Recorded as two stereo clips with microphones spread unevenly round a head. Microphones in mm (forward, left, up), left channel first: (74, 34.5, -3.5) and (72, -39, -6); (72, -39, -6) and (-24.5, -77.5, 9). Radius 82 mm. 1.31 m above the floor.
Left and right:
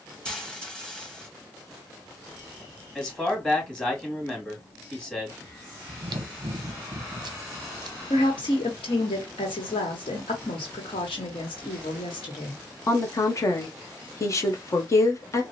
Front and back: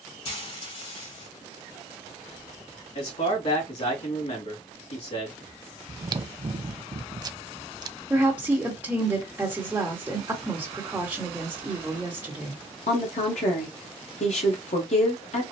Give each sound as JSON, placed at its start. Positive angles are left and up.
{"t": 0.2, "sound": "frying", "azimuth_deg": 10, "distance_m": 2.0}
{"t": 3.0, "sound": "a man speaking", "azimuth_deg": 10, "distance_m": 2.5}
{"t": 5.9, "sound": "chewing", "azimuth_deg": -105, "distance_m": 0.6}
{"t": 8.1, "sound": "a woman speaking", "azimuth_deg": 120, "distance_m": 1.4}
{"t": 12.9, "sound": "a woman speaking", "azimuth_deg": 40, "distance_m": 0.8}